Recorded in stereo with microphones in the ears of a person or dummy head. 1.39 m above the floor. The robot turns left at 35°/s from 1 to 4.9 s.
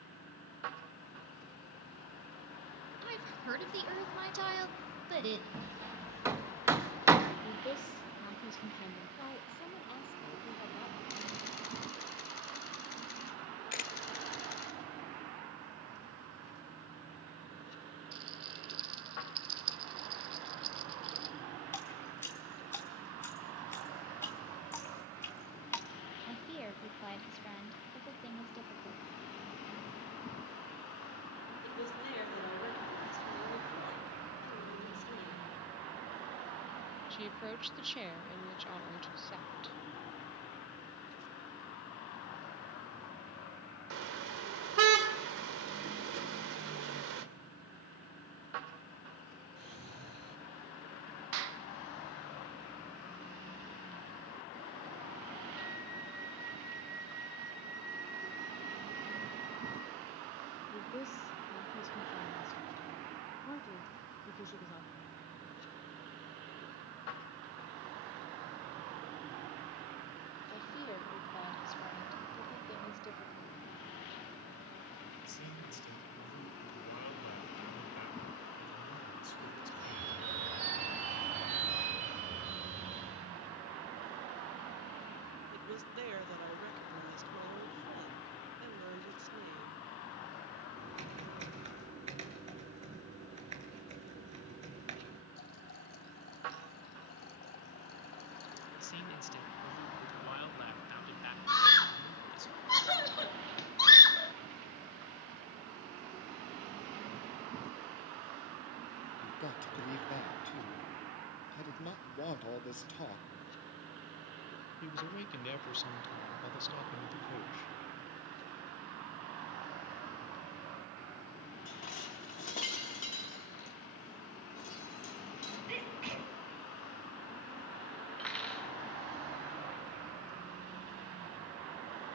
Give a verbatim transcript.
I've heard of the Earth, my child, but it... With this, Matthew's companion. Why, someone asked me if we had met before. I fear, replied his friend, that the thing is difficult. It was there that I recognized her old boy, the lonely slave. She approached the chair in which Aunt Rachel sat. With this, Matthew's companion switched on, partly because she was on. I fear, replied his friend, that the thing is difficult. The same instant, a root with a wild laugh bounded backward, with a movement as swift as paint. It was there that I recognized my old friend and learned its name. The same instant, a root with a wild laugh bounded backward, with a movement as... You've got to believe that, too. I did not want all this talk. He was awakened after some time by the stopping of the coach.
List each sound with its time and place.
3.0 s a woman speaking: 50° right, 1.8 m; by 5.4 s 115° right, 1.8 m
5.5 s hammering: 10° right (ahead or behind), 1.4 m
7.4 s a woman speaking: 25° left (ahead or behind), 1.6 m
9.2 s a woman speaking: 30° left (ahead or behind), 1.0 m
11.1 s a camera shutter: 50° left (ahead or behind), 2 m
13.7 s a camera shutter: 45° left (ahead or behind), 0.6 m
18.1 s a rattle: 30° right (ahead or behind), 1.4 m
21.7 s dripping: 15° left (ahead or behind), 1.2 m
26.3 s a woman speaking: 5° left (ahead or behind), 1.0 m
31.6 s a woman speaking: 60° left (ahead or behind), 4.5 m
37.1 s a woman speaking: centre (ahead or behind), 0.8 m
43.9 s a car horn: 65° right (ahead or behind), 2.5 m
49.6 s a drawer: 55° right (ahead or behind), 9 m
51.3 s a clap: 65° right (ahead or behind), 0.9 m
55.5 s a flute: centre (ahead or behind), 6.5 m
60.7 s a woman speaking: 20° left (ahead or behind), 0.8 m
70.5 s a woman speaking: 20° left (ahead or behind), 3 m
75.2 s a man speaking: 80° left, 5.5 m
79.7 s a phone ringing: 40° right (ahead or behind), 4 m
85.5 s a woman speaking: 80° right, 0.9 m
90.8 s typing on a keyboard: 30° right (ahead or behind), 3.5 m
95.3 s boiling: 55° left (ahead or behind), 2 m
98.8 s a man speaking: 80° left, 1.3 m
101.5 s a scream: 20° left (ahead or behind), 1.1 m
109.2 s a man speaking: 40° left (ahead or behind), 1.1 m
114.8 s a man speaking: 45° left (ahead or behind), 1.1 m
121.7 s dishes clattering: 45° left (ahead or behind), 3 m
125.7 s a sneeze: 50° right (ahead or behind), 7 m
128.2 s cutlery clinking: 5° left (ahead or behind), 1.0 m